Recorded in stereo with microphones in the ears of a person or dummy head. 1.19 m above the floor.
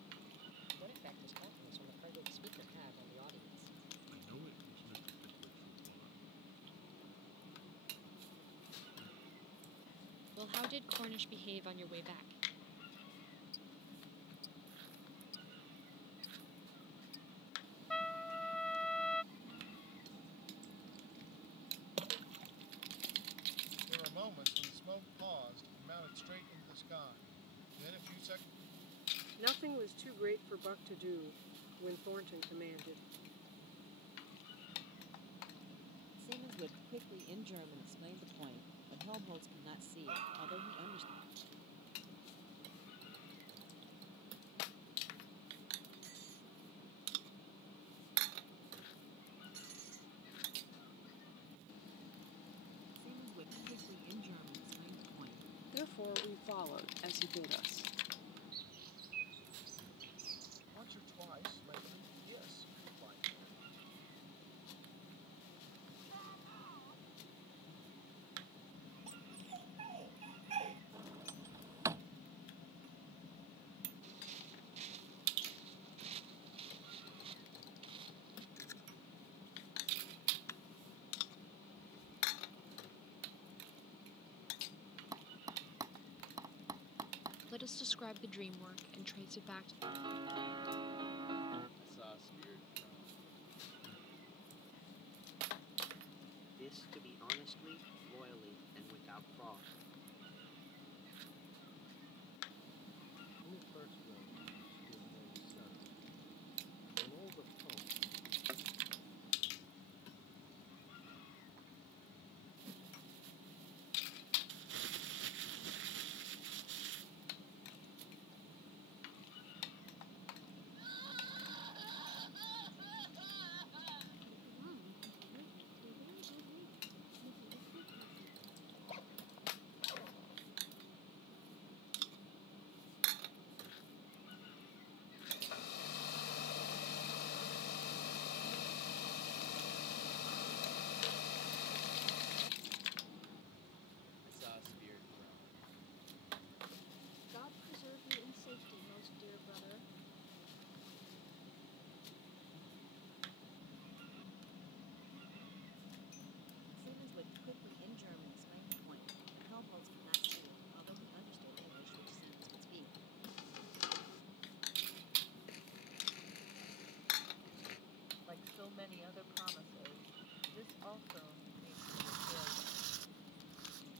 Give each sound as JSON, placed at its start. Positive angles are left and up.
{"t": 0.8, "sound": "a man speaking", "side_deg": -45}
{"t": 4.1, "sound": "a man speaking", "side_deg": -70}
{"t": 10.4, "sound": "a woman speaking", "side_deg": -40}
{"t": 13.5, "sound": "ticking", "side_deg": 15}
{"t": 17.9, "sound": "a trumpet", "side_deg": 0}
{"t": 22.0, "sound": "a splash", "side_deg": -30}
{"t": 23.9, "sound": "a man speaking", "side_deg": -55}
{"t": 29.4, "sound": "a woman speaking", "side_deg": -50}
{"t": 36.2, "sound": "a woman speaking", "side_deg": -35}
{"t": 40.1, "sound": "a scream", "side_deg": -35}
{"t": 46.0, "sound": "cutlery clinking", "side_deg": -65}
{"t": 53.0, "sound": "a woman speaking", "side_deg": -35}
{"t": 55.7, "sound": "a woman speaking", "side_deg": 50}
{"t": 58.5, "sound": "a bird", "side_deg": -45}
{"t": 60.7, "sound": "a man speaking", "side_deg": -20}
{"t": 66.0, "sound": "a shout", "side_deg": -70}
{"t": 69.1, "sound": "a dog barking", "side_deg": -35}
{"t": 70.9, "sound": "a sliding door", "side_deg": -20}
{"t": 74.0, "sound": "footsteps", "side_deg": -45}
{"t": 78.6, "sound": "chewing", "side_deg": 15}
{"t": 85.1, "sound": "tapping", "side_deg": -25}
{"t": 87.5, "sound": "a woman speaking", "side_deg": 0}
{"t": 89.8, "sound": "a piano", "side_deg": -25}
{"t": 91.8, "sound": "a man speaking", "side_deg": 0}
{"t": 96.6, "sound": "a man speaking", "side_deg": 0}
{"t": 103.4, "sound": "a man speaking", "side_deg": 25}
{"t": 108.5, "sound": "a thud", "side_deg": -15}
{"t": 112.6, "sound": "a whoosh", "side_deg": -10}
{"t": 114.5, "sound": "crumpling", "side_deg": -55}
{"t": 120.8, "sound": "crying", "side_deg": -30}
{"t": 124.2, "sound": "a woman speaking", "side_deg": -60}
{"t": 128.7, "sound": "a zipper", "side_deg": 35}
{"t": 135.3, "sound": "a hair dryer", "side_deg": 60}
{"t": 144.2, "sound": "a man speaking", "side_deg": -40}
{"t": 147.3, "sound": "a woman speaking", "side_deg": 25}
{"t": 156.8, "sound": "a woman speaking", "side_deg": -65}
{"t": 163.3, "sound": "a crack", "side_deg": 75}
{"t": 165.5, "sound": "crumpling", "side_deg": 55}
{"t": 168.3, "sound": "a woman speaking", "side_deg": -5}
{"t": 171.6, "sound": "a sliding door", "side_deg": -75}